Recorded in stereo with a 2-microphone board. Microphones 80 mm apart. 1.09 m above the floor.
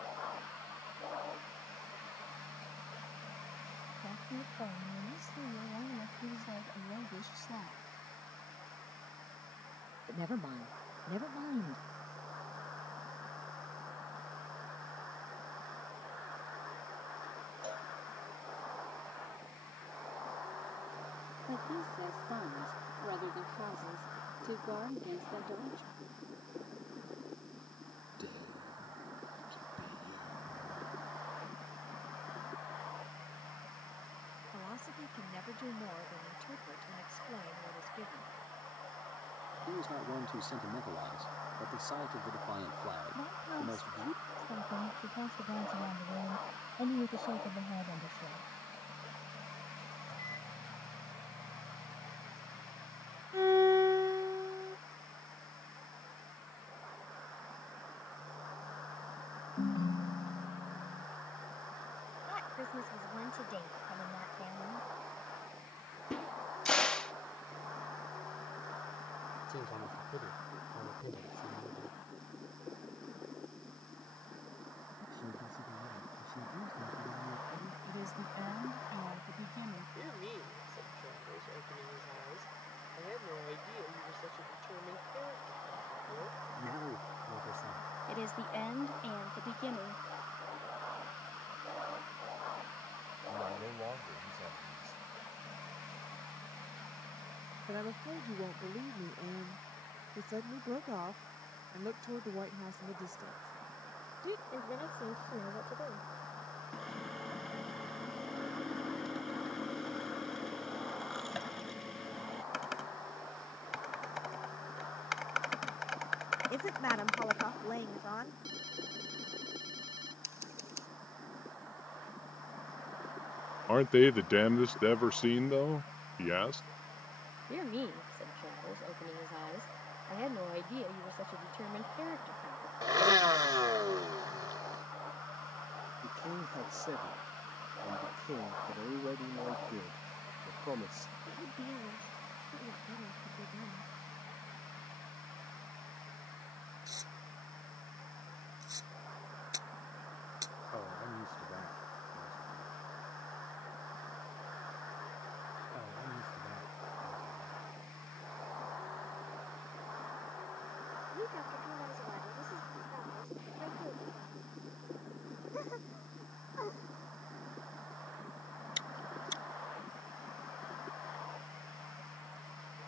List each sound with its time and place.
4.0 s a woman speaking: 35° left (ahead or behind); by 7.8 s 50° left (ahead or behind)
10.1 s a woman speaking: 60° right (ahead or behind)
17.6 s a cowbell: 80° right
21.5 s a woman speaking: 70° right (ahead or behind)
28.2 s whispering: 75° right (ahead or behind)
34.5 s a woman speaking: 15° left (ahead or behind)
39.7 s a man speaking: 80° right
43.1 s a woman speaking: 60° left (ahead or behind)
50.0 s a microwave: 50° left (ahead or behind)
53.3 s a violin: 40° right (ahead or behind)
59.6 s a ringtone: 65° left (ahead or behind)
62.3 s a woman speaking: 15° left (ahead or behind)
66.1 s a crack: 10° left (ahead or behind)
69.5 s a man speaking: 85° left
75.0 s a man speaking: 60° right (ahead or behind)
77.8 s a woman speaking: 45° right (ahead or behind)
80.0 s a woman speaking: centre (ahead or behind)
86.6 s a man speaking: 35° right (ahead or behind)
88.1 s a woman speaking: 20° left (ahead or behind)
93.3 s a man speaking: 40° right (ahead or behind)
97.7 s a woman speaking: 50° right (ahead or behind)
104.5 s a woman speaking: 20° left (ahead or behind)
106.7 s a drill: 5° left (ahead or behind)
112.5 s typing on a keyboard: 5° right (ahead or behind)
116.5 s a woman speaking: 35° left (ahead or behind)
118.4 s a ringtone: 70° right (ahead or behind)
120.2 s scissors: 35° right (ahead or behind)
123.7 s a man speaking: 10° left (ahead or behind)
127.5 s a woman speaking: 20° right (ahead or behind)
132.8 s a blender: 55° right (ahead or behind)
136.0 s a man speaking: 50° right (ahead or behind)
141.3 s a woman speaking: 20° left (ahead or behind)
146.9 s tearing paper: 50° right (ahead or behind)
150.7 s a man speaking: 50° left (ahead or behind)
155.7 s a man speaking: 45° right (ahead or behind)
161.1 s a woman speaking: 35° right (ahead or behind)
165.5 s a gasp: 30° left (ahead or behind)
168.8 s chewing: 65° left (ahead or behind)